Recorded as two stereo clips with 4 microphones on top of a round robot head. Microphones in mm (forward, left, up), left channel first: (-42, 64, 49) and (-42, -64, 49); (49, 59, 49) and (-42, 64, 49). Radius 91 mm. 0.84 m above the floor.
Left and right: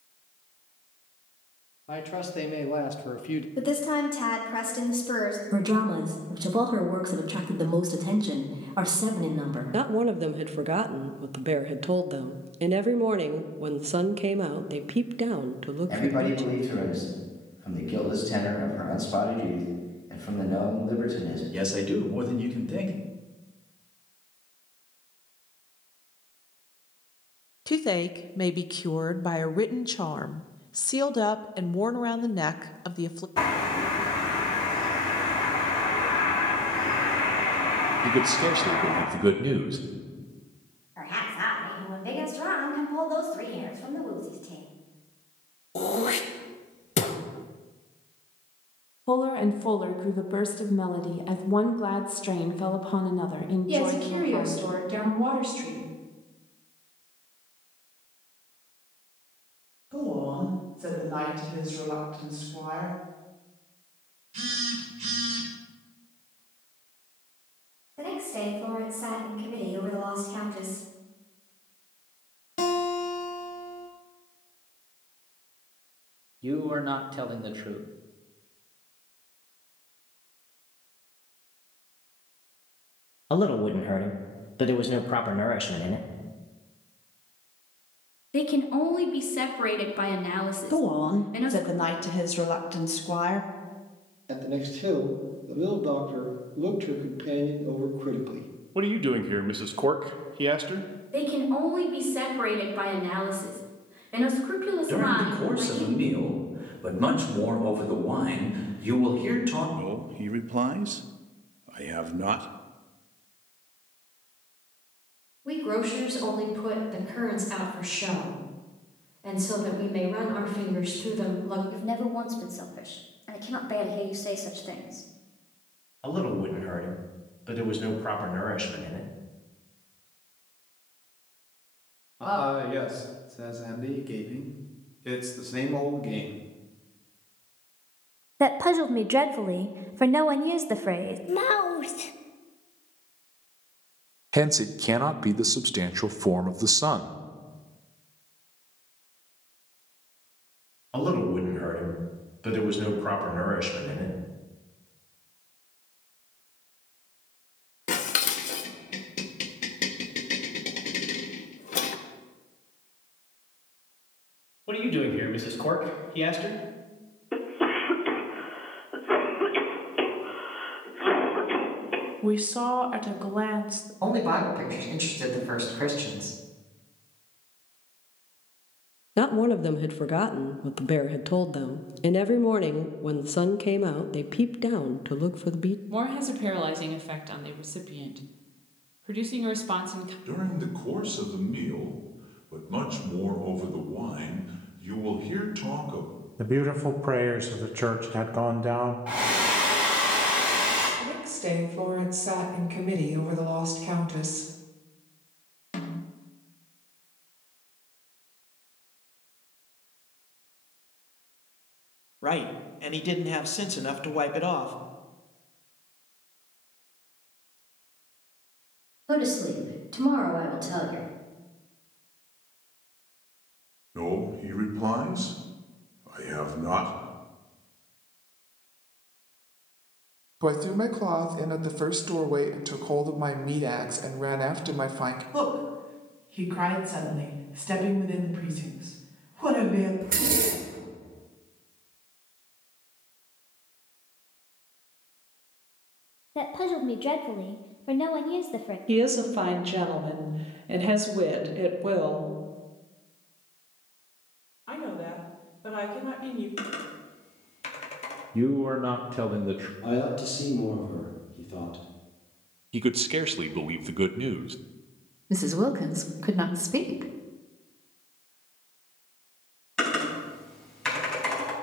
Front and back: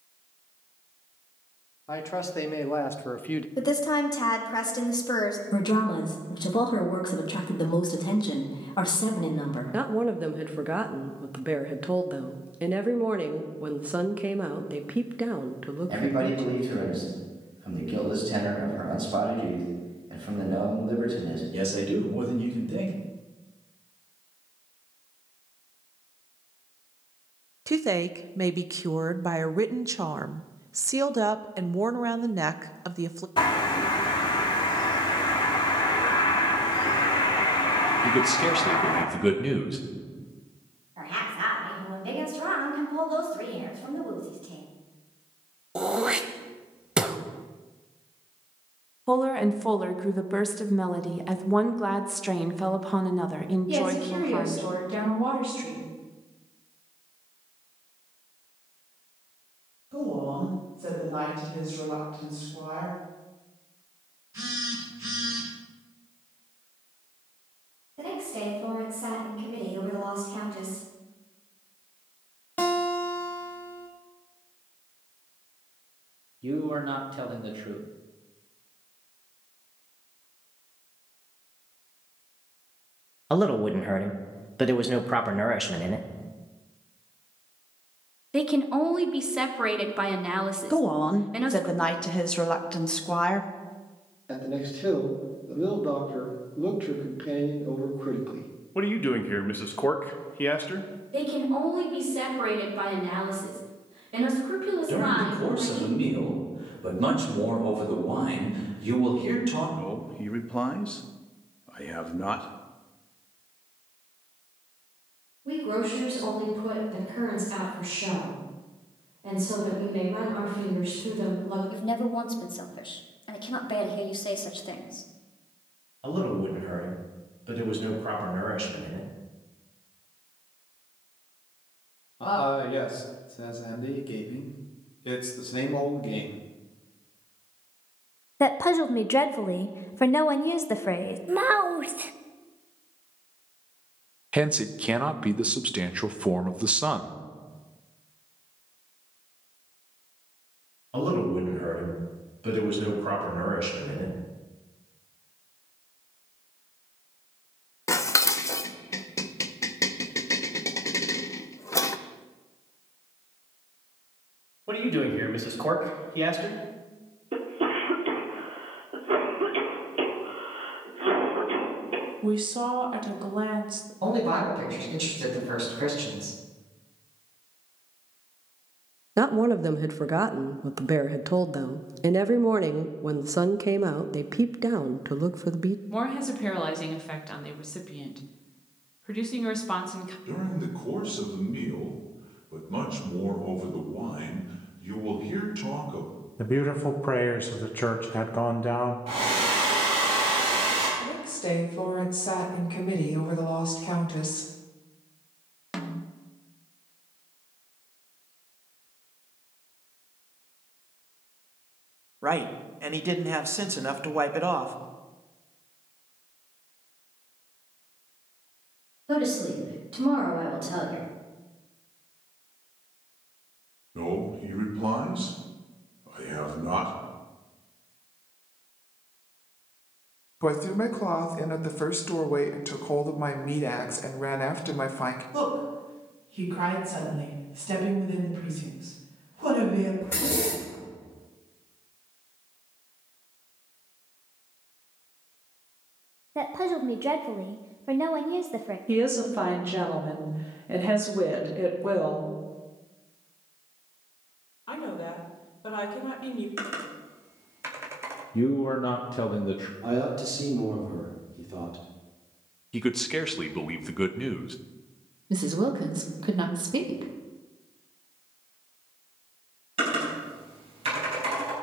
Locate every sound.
1.9 s a man speaking: 50° left, 1.7 m; by 3.5 s 75° left, 0.9 m
3.6 s a woman speaking: 40° left, 1.9 m
5.5 s a woman speaking: 35° right, 1.5 m
9.7 s a woman speaking: 110° right, 0.7 m
15.9 s a man speaking: 150° left, 5 m
21.5 s a man speaking: 175° right, 3 m
27.7 s a woman speaking: 135° left, 0.5 m
33.4 s a bird: 30° left, 1.9 m
38.0 s a man speaking: 100° right, 0.9 m
41.0 s a woman speaking: 160° left, 5 m
45.8 s throat clearing: 100° left, 0.8 m
49.1 s a woman speaking: 85° left, 1.1 m
53.7 s a woman speaking: 140° right, 4.5 m
59.9 s a woman speaking: 170° right, 5 m
64.3 s a phone buzzing: 125° right, 3.5 m
68.0 s a woman speaking: 160° right, 5 m
72.6 s a guitar: 65° left, 1.8 m
76.4 s a man speaking: 145° right, 1.3 m
83.3 s a man speaking: 90° left, 0.8 m
88.3 s a woman speaking: 95° left, 1.6 m
90.7 s a woman speaking: 75° left, 1.0 m
94.3 s a man speaking: 110° right, 2 m
98.8 s a man speaking: 65° right, 0.9 m
101.1 s a woman speaking: 165° right, 4.5 m
104.9 s a man speaking: 165° right, 4 m
109.8 s a man speaking: 85° right, 0.6 m
115.5 s a woman speaking: 175° right, 3.5 m
121.7 s a woman speaking: 25° left, 1.8 m
126.0 s a man speaking: 175° left, 4 m
132.2 s a man speaking: straight ahead, 1.5 m
138.4 s a woman speaking: 35° right, 0.6 m
141.3 s a child speaking: 110° left, 0.6 m
144.3 s a man speaking: 120° right, 0.5 m
150.9 s a man speaking: 175° right, 5.5 m
157.9 s dishes clattering: 55° left, 0.6 m
164.7 s a man speaking: 125° left, 3 m
167.3 s a cough: straight behind, 2 m
172.2 s a woman speaking: 165° right, 1.5 m
174.0 s a man speaking: 160° right, 5.5 m
179.2 s a woman speaking: 125° left, 0.5 m
185.9 s a woman speaking: 85° right, 1.2 m
190.3 s a man speaking: 135° right, 2.5 m
196.4 s a man speaking: 45° right, 0.8 m
199.1 s a hair dryer: 170° right, 5.5 m
201.0 s a woman speaking: 45° right, 1.7 m
205.7 s a snare drum: 90° left, 1.6 m
212.2 s a man speaking: 115° left, 1.1 m
219.1 s a woman speaking: 145° right, 5 m
223.9 s a man speaking: 155° right, 2 m
230.4 s a woman speaking: 55° right, 1.0 m
235.3 s a woman speaking: 170° right, 5 m
240.0 s a zipper: 80° right, 1.7 m
246.3 s a woman speaking: 125° left, 0.7 m
248.9 s a woman speaking: 120° right, 1.6 m
254.7 s a woman speaking: 30° left, 3 m
256.6 s typing on a keyboard: 120° left, 2.5 m
258.3 s a man speaking: 30° right, 0.8 m
259.8 s a man speaking: 130° left, 2 m
262.7 s a man speaking: 90° right, 0.6 m
265.3 s a woman speaking: 155° right, 1.3 m
269.8 s typing on a keyboard: 175° left, 5 m